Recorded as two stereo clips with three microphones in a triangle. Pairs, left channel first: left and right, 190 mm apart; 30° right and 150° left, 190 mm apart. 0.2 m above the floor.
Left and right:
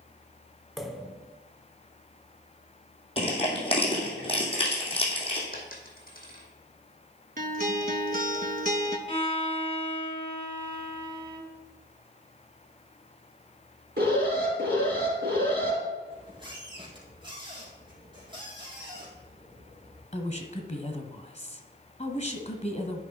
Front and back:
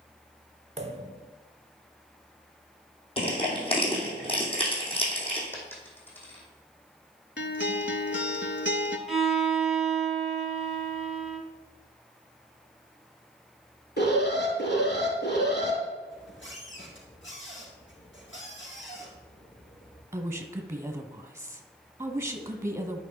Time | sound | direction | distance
0.8 | a pop | straight behind | 0.7 m
3.2 | crushing | 30° left | 2.5 m
5.5 | a dropped coin | 50° left | 2.5 m
7.4 | a guitar | 45° right | 0.8 m
9.1 | a violin | 65° left | 1.8 m
14.0 | an alarm | 60° right | 4.5 m
16.1 | a squeak | 25° right | 4 m
20.1 | a woman speaking | 90° left | 1.3 m